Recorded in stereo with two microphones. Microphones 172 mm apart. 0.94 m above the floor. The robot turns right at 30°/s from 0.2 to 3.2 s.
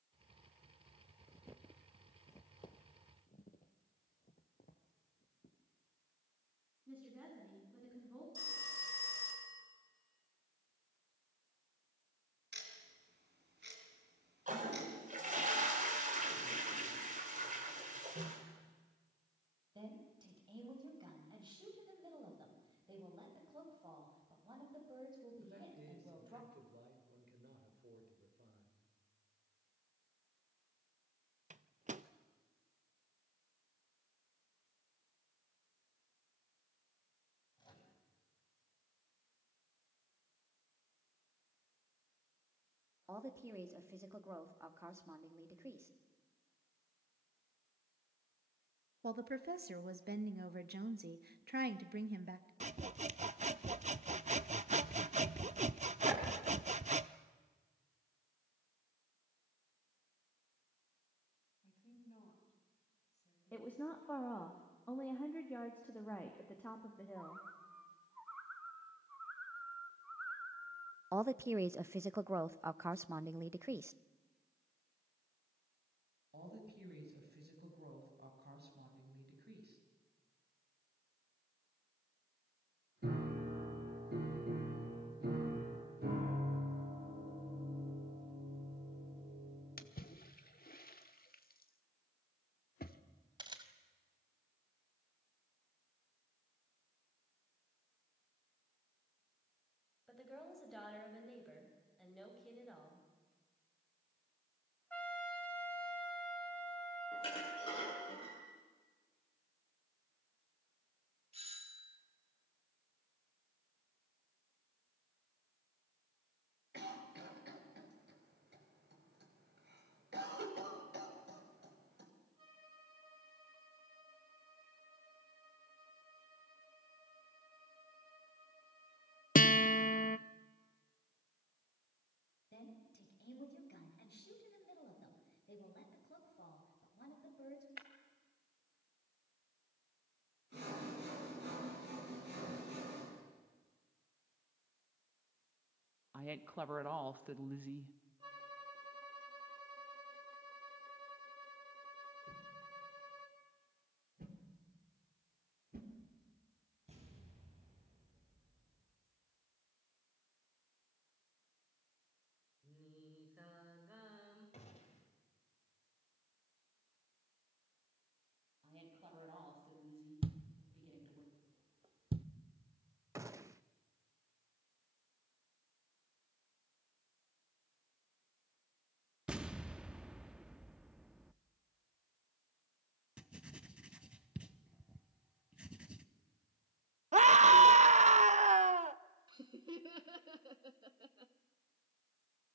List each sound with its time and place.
1.3 s footsteps: 20° right (ahead or behind), 0.9 m; by 5.6 s 65° left (ahead or behind), 3 m
6.9 s a woman speaking: 10° right (ahead or behind), 10 m
8.3 s a phone ringing: 85° right, 3.5 m
12.5 s ticking: 80° right, 4.5 m
14.5 s a toilet flushing: 50° right (ahead or behind), 3.5 m
19.8 s a woman speaking: 25° right (ahead or behind), 7 m
25.4 s a man speaking: 70° right (ahead or behind), 4.5 m
31.5 s a microwave: 45° right (ahead or behind), 0.7 m
37.6 s a microwave: 25° left (ahead or behind), 4.5 m
43.1 s a woman speaking: 15° right (ahead or behind), 2.5 m
49.0 s a woman speaking: 65° right (ahead or behind), 1.2 m
52.6 s sawing: 40° right (ahead or behind), 0.6 m
56.1 s chopping: 30° right (ahead or behind), 6.5 m
61.6 s a woman speaking: 40° left (ahead or behind), 7.5 m
63.5 s a woman speaking: 10° left (ahead or behind), 1.8 m
67.2 s a bird: 5° right (ahead or behind), 2 m
71.1 s a woman speaking: 15° right (ahead or behind), 0.6 m
76.3 s a woman speaking: 75° right (ahead or behind), 5.5 m
83.0 s a piano: 70° right (ahead or behind), 5 m
89.8 s a splash: 60° left (ahead or behind), 1.2 m
93.4 s a camera shutter: 25° right (ahead or behind), 1.7 m
100.1 s a woman speaking: centre (ahead or behind), 6.5 m
104.9 s a trumpet: 5° left (ahead or behind), 3 m
107.1 s dishes clattering: 30° left (ahead or behind), 10 m
111.3 s a doorbell: 35° right (ahead or behind), 1.8 m
116.7 s a cough: 85° right, 4.5 m
122.4 s a violin: 30° right (ahead or behind), 9 m
129.3 s a guitar: 50° left (ahead or behind), 0.8 m
132.5 s a woman speaking: 75° left (ahead or behind), 5.5 m
137.8 s breaking glass: 60° right (ahead or behind), 1.6 m
140.5 s sawing: 85° right, 9.5 m
146.1 s a woman speaking: 10° right (ahead or behind), 1.1 m
148.2 s a violin: 25° right (ahead or behind), 3 m
152.3 s a whoosh: 60° right (ahead or behind), 3 m
156.9 s an explosion: 40° right (ahead or behind), 6 m
162.6 s singing: 10° right (ahead or behind), 4.5 m
164.5 s a gunshot: 40° left (ahead or behind), 3 m
168.6 s a woman speaking: 35° right (ahead or behind), 7.5 m
170.2 s a thud: 30° right (ahead or behind), 0.6 m
173.2 s a gunshot: 20° right (ahead or behind), 0.5 m
179.3 s an explosion: 5° right (ahead or behind), 0.6 m
183.2 s writing: 5° right (ahead or behind), 0.9 m
187.1 s a scream: 40° right (ahead or behind), 0.5 m
189.3 s laughter: 25° right (ahead or behind), 1.3 m